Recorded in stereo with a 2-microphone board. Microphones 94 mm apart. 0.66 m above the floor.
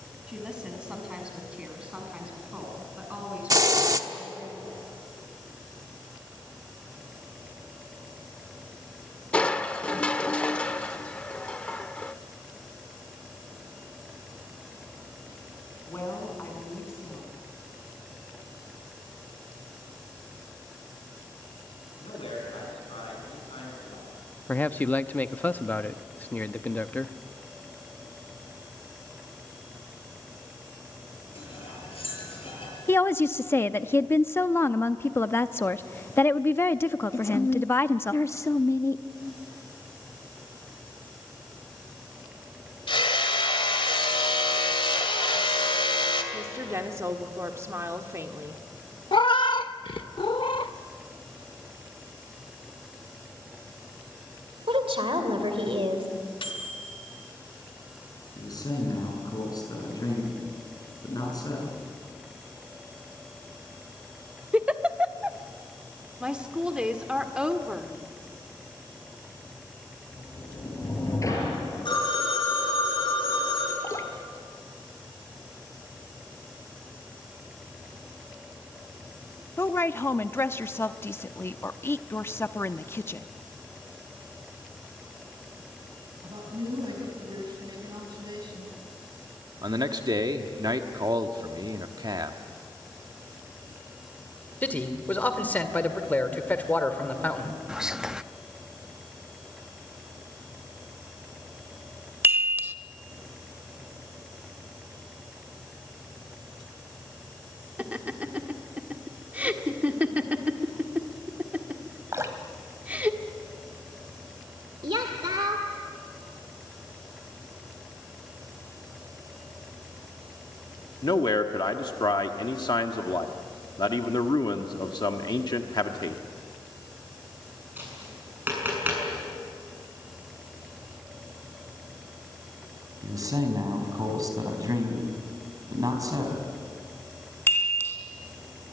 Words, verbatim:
She listened, sometimes with tears, sometimes with hope, but always with hope. Well, I believe so. Perhaps you'd like to make a fuss about it, sneered the conductor. He always used to say that he had been so long among people of that sort that it would be very difficult for it's him only, to divide himself. There are so many. Mister Dennis Oglethorpe smiled faintly. What a child lover he is. You say now, of course, that I drink, but not so. My school days are over. Go right home and dress yourself decently, or eat your supper in the kitchen. On the next day, Knight called for me in a cab. Ditty was often sent by the bricklayer to fetch water from the fountain. Nowhere could I descry any signs of life, not even the ruins of some ancient habitation. You say now, of course, that I drink, but not so.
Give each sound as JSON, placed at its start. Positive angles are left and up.
{"t": 0.3, "sound": "a woman speaking", "side_deg": -10, "distance_m": 4.5}
{"t": 3.5, "sound": "a hiss", "side_deg": -40, "distance_m": 1.2}
{"t": 9.3, "sound": "crushing", "side_deg": 15, "distance_m": 0.8}
{"t": 15.9, "sound": "a woman speaking", "side_deg": 25, "distance_m": 5.5}
{"t": 22.0, "sound": "a man speaking", "side_deg": 80, "distance_m": 8.5}
{"t": 24.5, "sound": "a man speaking", "side_deg": 20, "distance_m": 0.6}
{"t": 31.4, "sound": "cutlery clinking", "side_deg": 85, "distance_m": 8.0}
{"t": 32.9, "sound": "a woman speaking", "side_deg": 25, "distance_m": 0.5}
{"t": 37.1, "sound": "a woman speaking", "side_deg": 30, "distance_m": 0.7}
{"t": 42.9, "sound": "hammering", "side_deg": 65, "distance_m": 2.5}
{"t": 46.3, "sound": "a woman speaking", "side_deg": -30, "distance_m": 1.5}
{"t": 49.1, "sound": "a cat meowing", "side_deg": 60, "distance_m": 0.6}
{"t": 54.7, "sound": "a woman speaking", "side_deg": -75, "distance_m": 2.5}
{"t": 56.4, "sound": "a microwave", "side_deg": 70, "distance_m": 2.5}
{"t": 58.4, "sound": "a man speaking", "side_deg": 45, "distance_m": 6.5}
{"t": 64.5, "sound": "a giggle", "side_deg": -10, "distance_m": 0.6}
{"t": 66.2, "sound": "a woman speaking", "side_deg": -10, "distance_m": 1.7}
{"t": 70.1, "sound": "a sliding door", "side_deg": 35, "distance_m": 5.5}
{"t": 71.8, "sound": "a phone ringing", "side_deg": 55, "distance_m": 7.0}
{"t": 73.8, "sound": "dripping", "side_deg": 35, "distance_m": 1.6}
{"t": 79.6, "sound": "a woman speaking", "side_deg": 25, "distance_m": 0.7}
{"t": 86.2, "sound": "a man speaking", "side_deg": -50, "distance_m": 5.5}
{"t": 89.6, "sound": "a man speaking", "side_deg": -50, "distance_m": 1.4}
{"t": 94.6, "sound": "a man speaking", "side_deg": 20, "distance_m": 2.0}
{"t": 97.7, "sound": "whispering", "side_deg": -5, "distance_m": 0.6}
{"t": 102.2, "sound": "a chime", "side_deg": -20, "distance_m": 0.6}
{"t": 107.8, "sound": "laughter", "side_deg": -15, "distance_m": 1.7}
{"t": 112.1, "sound": "dripping", "side_deg": -30, "distance_m": 1.9}
{"t": 114.8, "sound": "a woman speaking", "side_deg": -55, "distance_m": 1.6}
{"t": 121.0, "sound": "a man speaking", "side_deg": 50, "distance_m": 1.4}
{"t": 127.8, "sound": "tapping", "side_deg": -20, "distance_m": 7.0}
{"t": 133.0, "sound": "a man speaking", "side_deg": -40, "distance_m": 4.5}
{"t": 137.5, "sound": "a chime", "side_deg": 25, "distance_m": 2.5}